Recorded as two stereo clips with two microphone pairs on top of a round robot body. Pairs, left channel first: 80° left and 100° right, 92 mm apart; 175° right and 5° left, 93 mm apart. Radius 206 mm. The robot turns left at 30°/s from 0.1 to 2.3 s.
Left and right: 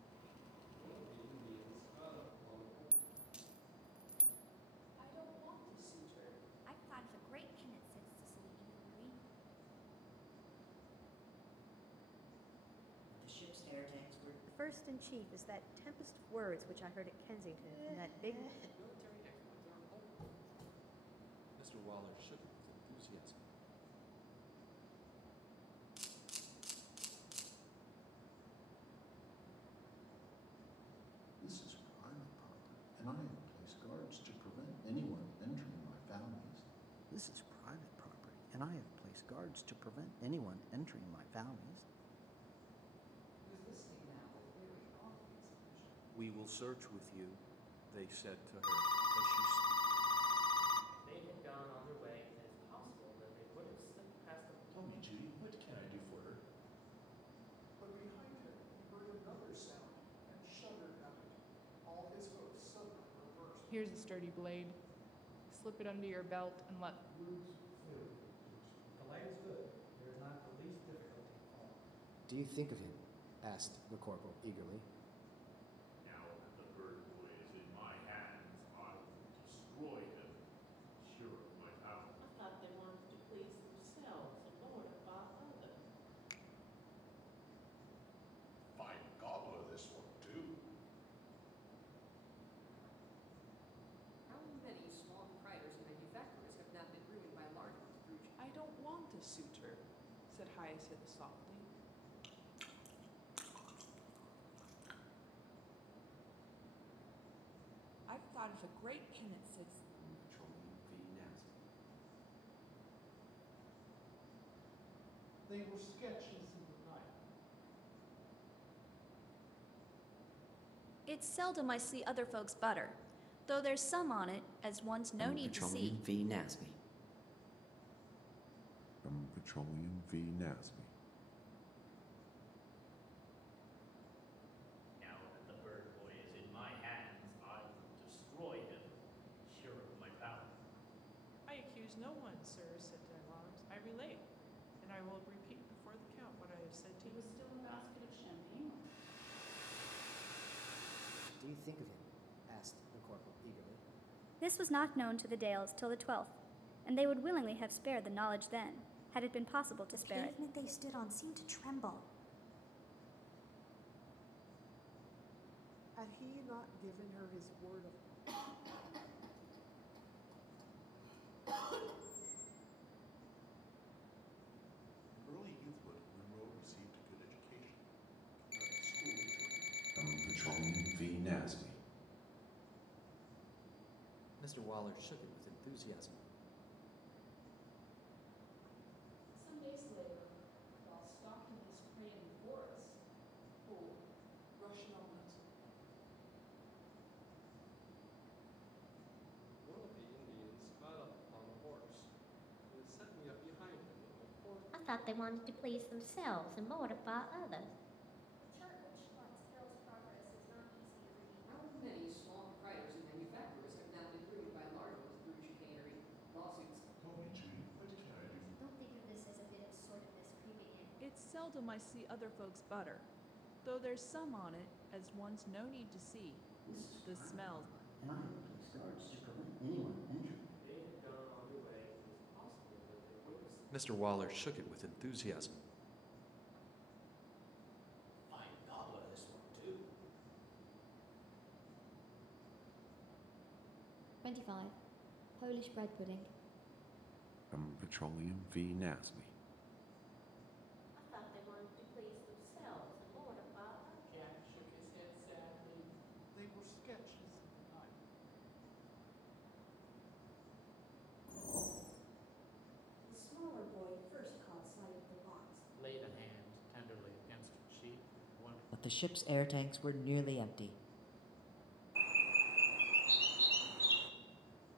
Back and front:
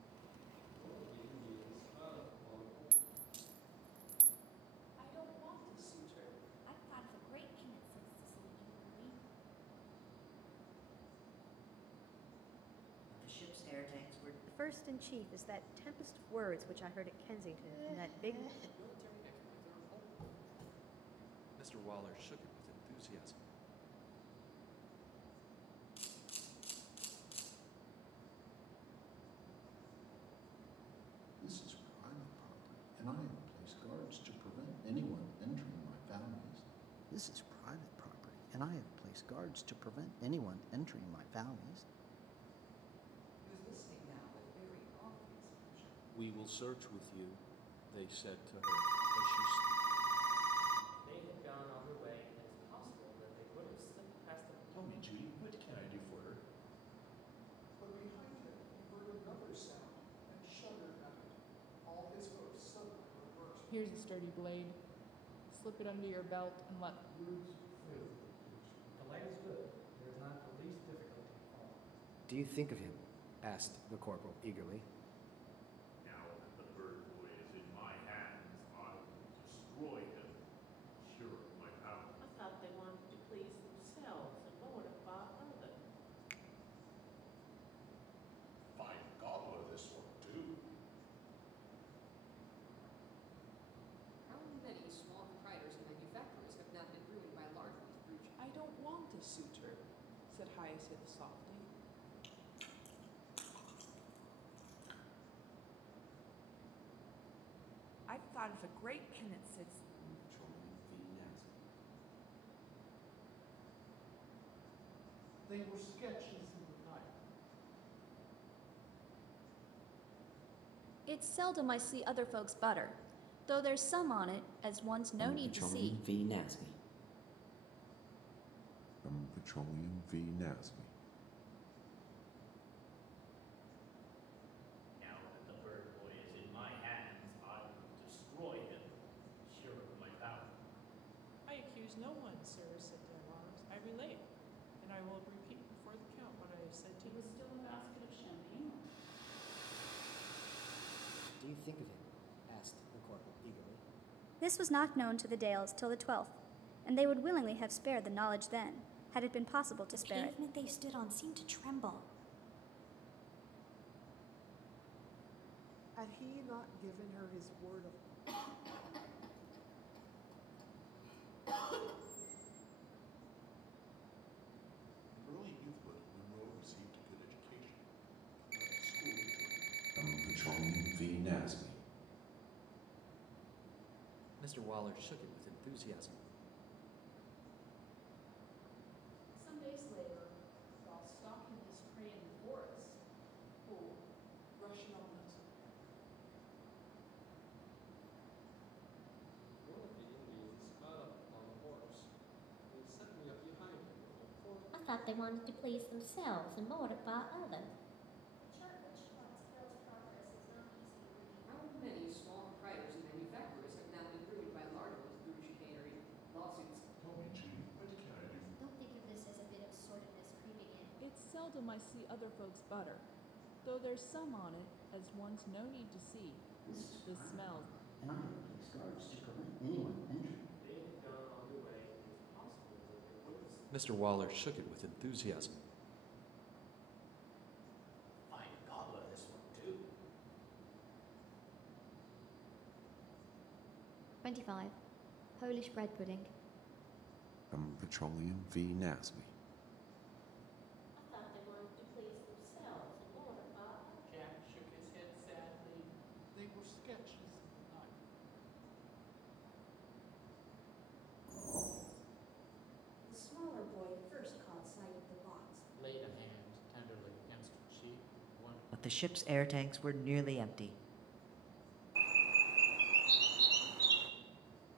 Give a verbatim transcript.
I don't want to see her. I thought it's a great peanut sense to see you. The ship's air tanks were... The first in chief is that tempest of words which I heard at Kensington from that big... Mister Waller shook it with enthusiasm. This is private property, and I have placed guards to prevent anyone entering my valleys. This is private property, and I have placed guards to prevent anyone entering my valleys. Who's listening now with very obvious pleasure? We will search with you, they said to her as she... They had gone on their way, and it's possible that they would have slipped past them. Tell me, Judy, what can I do for her? But behind her, he heard another sound and shuddered at it. All his hopes suddenly reversed. Here's a sturdy blade. Slip it under your belt and let loose through. The light is good. There is not the least difficulty at all. Do you think of him? Asked the corporal eagerly. Now that the bird boy is in my hands, I will destroy him. Sure of my power. I thought they wanted to please themselves and no one far further. Fine gobbler this one, too. How many small proprietors and manufacturers have not been ruined by large ones, Bruges? I don't want a suitor, said Hyacinth softly. I thought of a great Kennett sits. They were sketches in the night. It's seldom I see other folks' butter, though there's some on it, as one's no need to see. Petroleum v. Nasby. From Petroleum v. Nasby. Now that the bird boy is in my hands, I will destroy him, sure of my power. I accuse no one, sir, said Glenrod. I relate. And I will repeat before the count what I have said to you. It was still a basket of champagne. Do you think of him? Asked the corporal eagerly. This was not known to the Dales till the twelfth, and they would willingly have spared the knowledge then, had it been possible to spare it. The pavement they stood on seemed to tremble. Had he not given her his word of early youthhood, Monroe received a good education. At school, from Petroleum v. Nasby. Mister Waller shook it with enthusiasm. Some days later, while stalking his prey in the forest, oh, Russian omelette. One of the Indians got up on a horse and set me up behind him. I thought they wanted to please themselves and mortify others. The chart which plots Phil's progress is not easy to read. How many small proprietors and manufacturers have now been ruined by large ones through chicanery, lawsuits? Tell me, Judy, what can I do? Don't think of this as a bit of sordidness creeping in. It's seldom I see other folks' butter, though there's some on it, as one's no need to see. This is the smell. And I have placed guards to prevent anyone entering. They have gone on their way. Mister Waller shook it with enthusiasm. Fine gobbler this one, too. twenty-five. Polish bread pudding. From Petroleum v. Nasby. I thought they wanted to please themselves and mortify. Jack shook his head sadly. They were sketches in the night. The smaller boy first caught sight of the box. Laid a hand tenderly against her cheek. But the ship's air tanks were nearly empty.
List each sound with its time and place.
0.8 s a man speaking: 5° right, 5.5 m; by 2.8 s 55° right, 5.5 m
2.9 s a rattle: 20° right, 0.6 m
5.0 s a woman speaking: 90° right, 7.5 m
6.7 s a woman speaking: 170° left, 1.8 m
13.1 s a man speaking: 105° right, 3.5 m
14.5 s a woman speaking: 40° right, 0.8 m
17.5 s laughter: 40° right, 1.5 m
18.8 s a man speaking: 20° right, 3 m
20.2 s a squeak: 135° left, 1.7 m
21.6 s a man speaking: 85° right, 1.5 m
26.0 s a camera shutter: 170° left, 1.5 m
31.4 s a man speaking: 25° left, 1.8 m
37.1 s a man speaking: 35° right, 0.6 m
43.4 s a woman speaking: 60° right, 6.5 m
46.1 s a man speaking: 165° right, 1.0 m
48.6 s a phone ringing: 115° left, 0.5 m
50.9 s a man speaking: 25° right, 4.5 m
54.7 s a man speaking: 140° right, 2 m
57.8 s a woman speaking: 155° right, 6 m
63.7 s a woman speaking: 165° left, 1.0 m
67.1 s a man speaking: 125° right, 6 m
68.9 s a man speaking: 45° right, 5.5 m
72.3 s a man speaking: 65° right, 1.1 m
76.0 s a man speaking: 130° right, 4.5 m
82.2 s a woman speaking: 110° right, 3.5 m
86.3 s a finger snap: 110° left, 0.7 m
88.5 s a man speaking: 5° right, 5.5 m
94.3 s a man speaking: 35° right, 3 m
98.4 s a woman speaking: 15° right, 2 m
102.2 s chewing: 175° left, 0.5 m
108.1 s a woman speaking: 110° right, 1.3 m
109.9 s a man speaking: 175° right, 3 m
115.5 s a man speaking: 55° right, 8.5 m
121.1 s a woman speaking: 5° right, 0.8 m
125.2 s a man speaking: 165° left, 1.1 m
129.0 s a man speaking: 125° left, 0.6 m
134.9 s a man speaking: 15° right, 5.5 m
141.5 s a woman speaking: 5° right, 1.6 m
147.0 s a woman speaking: 150° right, 3.5 m
148.8 s a hair dryer: 140° left, 1.8 m
151.4 s a man speaking: 160° right, 1.1 m
154.4 s a woman speaking: 25° right, 0.7 m
159.9 s a woman speaking: 20° left, 0.9 m
166.0 s a woman speaking: 45° right, 1.1 m
168.3 s a cough: 145° right, 1.7 m
172.0 s a squeak: 15° left, 4 m
175.2 s a man speaking: 20° left, 2.5 m
178.5 s an alarm clock: 55° left, 1.2 m
180.0 s a man speaking: 15° right, 4.5 m
184.4 s a man speaking: 35° left, 1.1 m
189.4 s a woman speaking: 105° right, 6 m
193.7 s a woman speaking: 145° right, 3.5 m
199.6 s a man speaking: 170° left, 4 m
204.7 s a woman speaking: 155° left, 1.4 m
208.4 s a woman speaking: 170° right, 5.5 m
211.5 s a man speaking: 70° right, 3.5 m
217.0 s a man speaking: 135° right, 7 m
218.6 s a woman speaking: 40° right, 2.5 m
221.0 s a woman speaking: 155° left, 0.5 m
226.7 s a man speaking: 130° right, 2.5 m
230.5 s a man speaking: 135° right, 7.5 m
233.7 s a man speaking: 10° right, 1.0 m
238.1 s a man speaking: 115° right, 3.5 m
244.2 s a woman speaking: 75° right, 0.7 m
247.5 s a man speaking: 25° right, 0.7 m
250.9 s a woman speaking: 175° right, 4.5 m
254.1 s a woman speaking: 80° right, 7 m
256.3 s a man speaking: 25° left, 1.8 m
261.3 s a whoosh: 115° left, 0.9 m
263.1 s a woman speaking: 95° right, 5.5 m
265.7 s a man speaking: 145° left, 2.0 m
268.7 s a man speaking: 80° left, 0.6 m
271.9 s a bird: 40° right, 1.5 m